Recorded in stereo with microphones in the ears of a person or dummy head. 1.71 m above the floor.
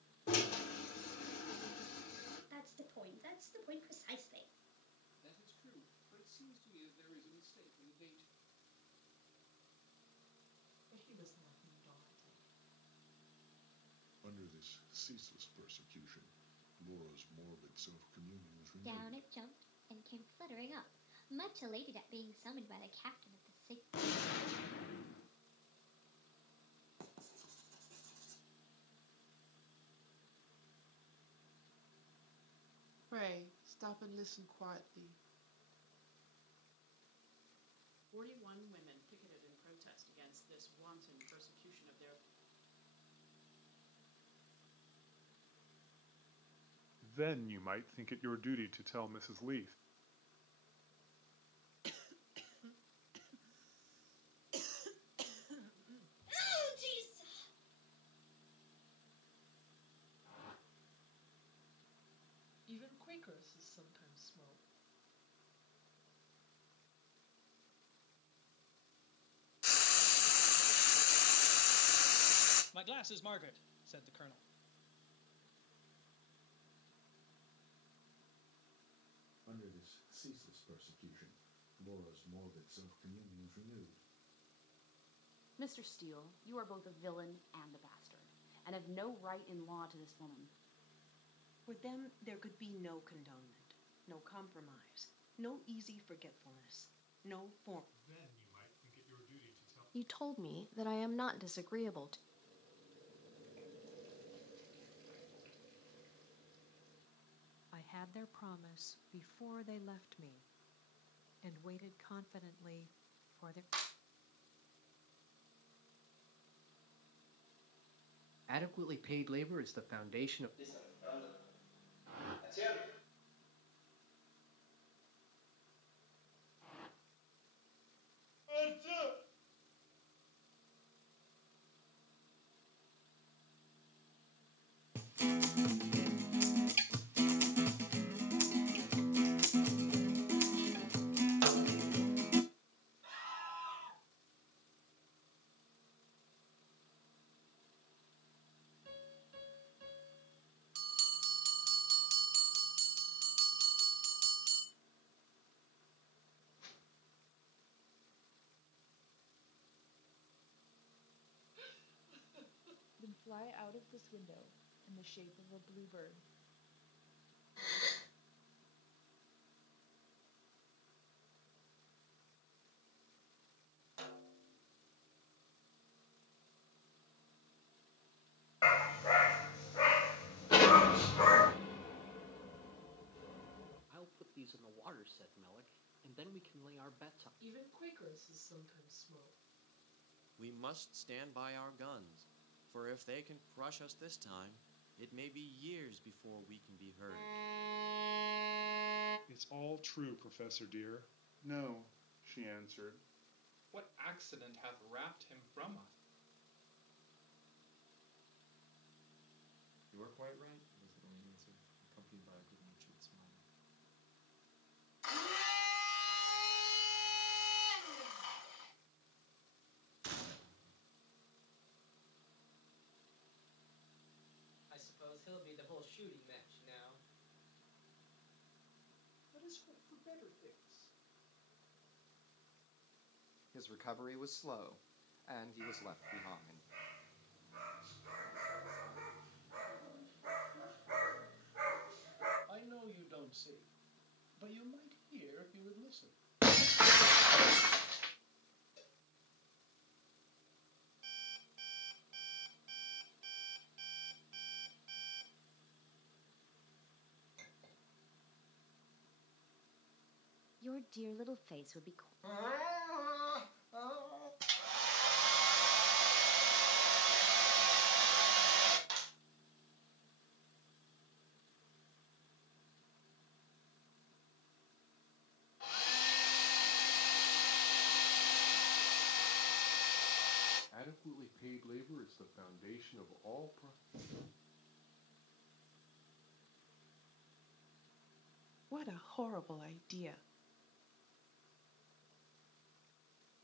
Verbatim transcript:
That's the point. That's the point precisely. That is true, but it seems to me that there is a mistake in the date. But he was nothing daunted. Under this ceaseless persecution, Laura's morbid self-communion was renewed. Down it jumped and came fluttering up, much elated at being summoned by the captain of the Sig. Pray, stop and listen quietly. Forty-one women picketed in protest against this wanton persecution of their... Then you might think it your duty to tell Missus Leith. Oh, jeez! Even Quakers sometimes smoke. My glass is Margaret, said the colonel. Under this ceaseless persecution, Laura's morbid self-communion was renewed. Mister Steele, you are both a villain and a bastard, and have no right in law to this woman. With them, there could be no condonement, no compromise, no easy forgetfulness, no form. Then you might think it your duty to tell... You told me that I am not disagreeable to... I had their promise before they left me, and waited confidently for their... Adequately paid labor is the foundation of... Listen, Brandon. Acción! Acción! Then fly out of this window in the shape of a bluebird. I'll put these in the water, said Melek, and then we can lay our bets up. Even Quakers sometimes smoke. We must stand by our guns. For if they can crush us this time, it may be years before we can be heard. It's all true, Professor dear. No, she answered. What accident hath rapt him from us? You are quite right, was the only answer, accompanied by a good-natured smile. I suppose he'll be the whole shooting match now. Let us hope for better things. His recovery was slow, and he was left behind. I know you don't see, but you might hear if you would listen. Your dear little face would be... Adequately paid labor is the foundation of all pro... What a horrible idea.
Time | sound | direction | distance
0.3 | a drill | 45° left (ahead or behind) | 5 m
2.5 | a woman speaking | 65° right (ahead or behind) | 3 m
5.2 | a man speaking | 30° left (ahead or behind) | 4 m
10.9 | a woman speaking | 65° right (ahead or behind) | 7 m
14.2 | a man speaking | 60° right (ahead or behind) | 1.6 m
18.8 | a woman speaking | 20° right (ahead or behind) | 1.7 m
23.9 | a gunshot | 60° left (ahead or behind) | 1.3 m
27.0 | writing | 65° right (ahead or behind) | 1.9 m
33.1 | a woman speaking | 80° right | 1.2 m
38.1 | a woman speaking | 75° right (ahead or behind) | 2 m
41.2 | a finger snap | 70° left (ahead or behind) | 3 m
47.0 | a man speaking | 10° right (ahead or behind) | 0.5 m
51.8 | a cough | 75° right (ahead or behind) | 0.9 m
56.2 | a shout | 35° left (ahead or behind) | 6 m
60.2 | a whoosh | 40° left (ahead or behind) | 3 m
62.7 | a woman speaking | 5° right (ahead or behind) | 2 m
69.6 | frying | 55° left (ahead or behind) | 0.9 m
72.7 | a man speaking | 30° left (ahead or behind) | 0.7 m
79.5 | a man speaking | 40° right (ahead or behind) | 1.9 m
85.6 | a woman speaking | 25° left (ahead or behind) | 1.0 m
91.7 | a woman speaking | centre (ahead or behind) | 1.5 m
97.9 | a man speaking | 90° left | 5 m
99.9 | a woman speaking | 10° left (ahead or behind) | 0.6 m
102.3 | boiling | 60° right (ahead or behind) | 4.5 m
107.7 | a woman speaking | 60° left (ahead or behind) | 0.6 m
113.7 | a clap | 65° right (ahead or behind) | 4.5 m
118.5 | a man speaking | 55° right (ahead or behind) | 0.7 m
120.6 | running footsteps | 50° left (ahead or behind) | 3.5 m
122.1 | a whoosh | 90° right | 3.5 m
126.6 | a whoosh | centre (ahead or behind) | 1.1 m
128.5 | a scream | 30° left (ahead or behind) | 3 m
134.9 | a guitar | 20° right (ahead or behind) | 0.9 m
141.4 | a snare drum | 65° right (ahead or behind) | 0.8 m
143.0 | a scream | 60° right (ahead or behind) | 7 m
148.8 | a piano | 60° right (ahead or behind) | 7.5 m
150.8 | a bell | 60° right (ahead or behind) | 1.9 m
156.6 | a whoosh | 35° left (ahead or behind) | 5.5 m
161.6 | a giggle | 45° right (ahead or behind) | 3.5 m
163.0 | a woman speaking | 40° left (ahead or behind) | 0.9 m
167.6 | a gasp | 30° left (ahead or behind) | 4.5 m
174.0 | a snare drum | 60° right (ahead or behind) | 3.5 m
178.6 | a dog barking | 30° left (ahead or behind) | 3 m
180.5 | an explosion | 25° left (ahead or behind) | 4 m
183.9 | a man speaking | 15° right (ahead or behind) | 1.0 m
187.4 | a woman speaking | 85° right | 7 m
190.4 | a man speaking | 85° right | 0.7 m
197.1 | a violin | 65° right (ahead or behind) | 0.9 m
199.3 | a man speaking | 40° left (ahead or behind) | 1.1 m
201.4 | a man speaking | 20° right (ahead or behind) | 1.8 m
203.7 | a man speaking | 40° right (ahead or behind) | 2.5 m
209.9 | a man speaking | 65° right (ahead or behind) | 2.5 m
215.0 | a blender | 70° left (ahead or behind) | 4.5 m
220.0 | a gunshot | 60° right (ahead or behind) | 1.1 m
224.7 | a man speaking | 65° left (ahead or behind) | 5 m
229.3 | a woman speaking | 40° left (ahead or behind) | 3.5 m
233.5 | a man speaking | 20° left (ahead or behind) | 0.9 m
235.6 | a dog barking | 65° right (ahead or behind) | 4.5 m
242.5 | a man speaking | 35° right (ahead or behind) | 3 m
246.4 | breaking glass | 10° right (ahead or behind) | 1.5 m
248.8 | a cowbell | 55° left (ahead or behind) | 4 m
251.0 | an alarm clock | 60° right (ahead or behind) | 1.5 m
257.4 | a clink | 70° right (ahead or behind) | 5.5 m
260.6 | a woman speaking | 5° left (ahead or behind) | 0.5 m
262.2 | crying | 15° left (ahead or behind) | 1.7 m
264.4 | a hair dryer | 75° right (ahead or behind) | 1.6 m
268.9 | a clap | 75° right (ahead or behind) | 5.5 m
275.6 | a hair dryer | 55° left (ahead or behind) | 2.5 m
280.7 | a man speaking | 30° left (ahead or behind) | 1.2 m
283.9 | a thud | 75° right (ahead or behind) | 6 m
288.7 | a woman speaking | 10° left (ahead or behind) | 0.9 m